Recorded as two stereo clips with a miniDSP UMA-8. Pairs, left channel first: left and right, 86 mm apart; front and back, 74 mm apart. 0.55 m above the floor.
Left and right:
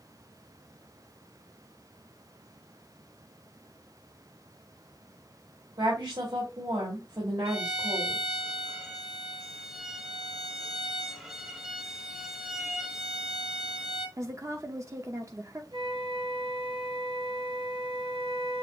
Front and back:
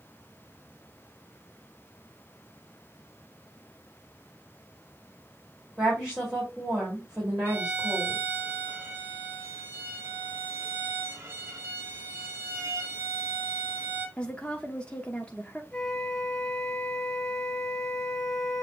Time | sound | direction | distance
5.8 | a woman speaking | 95° right | 2.5 m
7.5 | a violin | 160° right | 1.4 m
14.2 | a woman speaking | 65° right | 0.7 m
15.7 | a flute | 80° right | 2.5 m